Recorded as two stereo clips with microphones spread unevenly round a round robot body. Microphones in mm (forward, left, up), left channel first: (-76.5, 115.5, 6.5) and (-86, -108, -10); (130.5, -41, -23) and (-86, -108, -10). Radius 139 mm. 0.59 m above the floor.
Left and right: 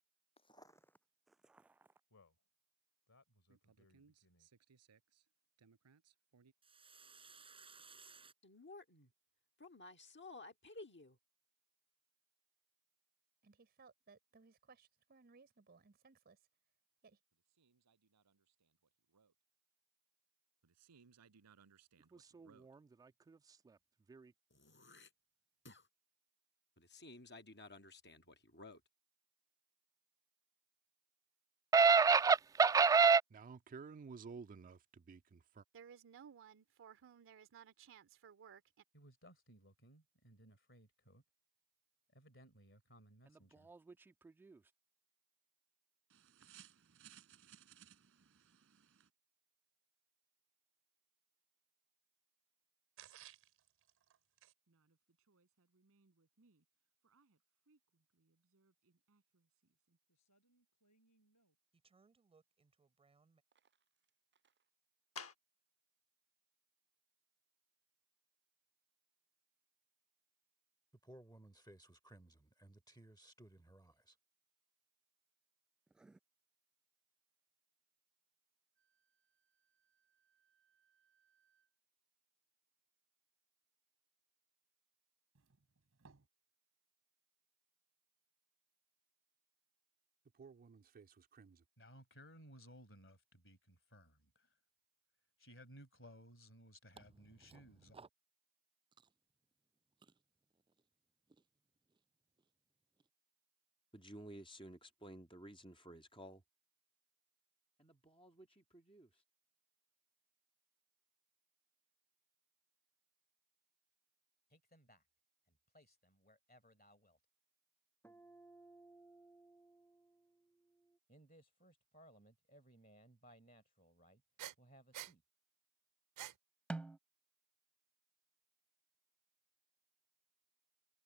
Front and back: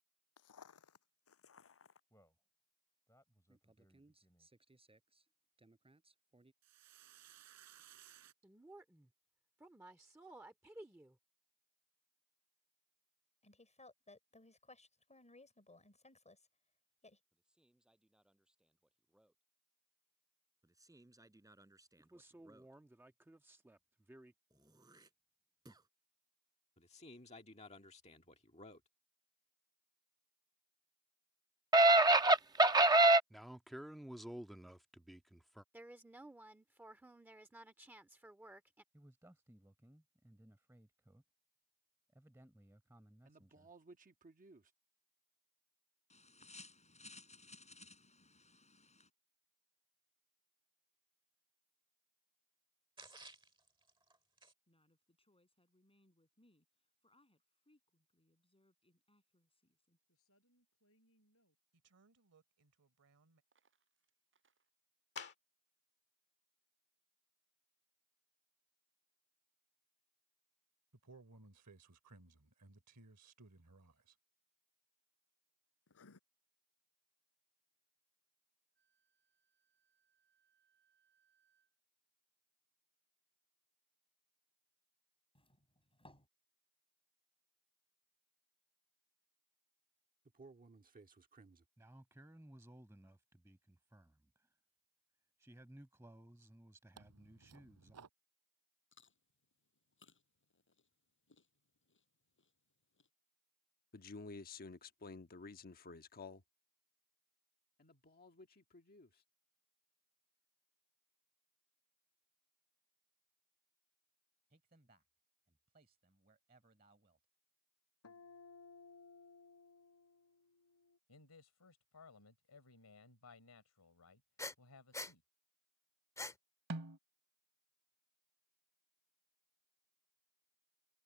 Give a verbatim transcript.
Well, that was Republicans sixty-six, Democrats forty. Morton, from my soul, I pity you. And he felt that though his questions were unreasonable and senseless, yet he... But it seems I do not understand what he wrote. But it seems I do not understand what he wrote. It was so warm that I could have slept very... But it seems I do not understand what he wrote. Now Karen was old enough to be confirmed. There is no one for whom there is not a chance for work. And he was dusty looking and in a frayed coat, evidently a common messenger. And the balls which he produced. Not if the choice had remained with me, for I had frequently observed inaccuracies in the sudden clanging note. He turned to look into a brown ma- The poor woman's face was crimson, and the tears stood in her eyes. The poor woman's face was crimson. Now Karen was old enough to be confirmed. She had new clothes and was to have new shoes. But Julius soon explained the reason for his call. And the balls which he produced. Take them back and place them wherever thou wilt. In this first Parliament, every man, by natural right, will have a seat.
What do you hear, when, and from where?
0.4 s footsteps: 20° left; by 2.0 s 10° right
2.1 s a man speaking: 95° left
3.5 s a man speaking: 95° right
6.6 s frying: 160° right
8.4 s a woman speaking: 115° left
13.4 s a woman speaking: 40° right
17.3 s a man speaking: 75° right
20.6 s a man speaking: 90° right
22.0 s a man speaking: 90° right
24.5 s throat clearing: 120° left
26.8 s a man speaking: 65° left
31.7 s a scream: 115° right
33.3 s a man speaking: 70° right
35.7 s a woman speaking: 80° right
38.9 s a man speaking: 115° left
43.2 s a man speaking: 155° right
46.1 s a bird: 45° right
53.0 s a splash: 95° right
54.7 s a woman speaking: 50° right
60.1 s a woman speaking: 65° left
61.7 s a woman speaking: 155° right
63.5 s a dropped coin: 130° right
65.2 s a clap: 60° left
70.9 s a man speaking: 160° left
75.9 s writing: 5° right
78.8 s a flute: 125° right
85.3 s a doorbell: 50° right
90.2 s a man speaking: 120° right
91.8 s a man speaking: 115° left
97.0 s tearing paper: 160° right
98.9 s chewing: 15° right
103.9 s a man speaking: 20° left
107.8 s a man speaking: 25° left
114.5 s a man speaking: 135° left
118.0 s a guitar: 5° left
121.1 s a man speaking: 25° left
124.4 s breathing: 60° right
126.7 s a snare drum: 170° left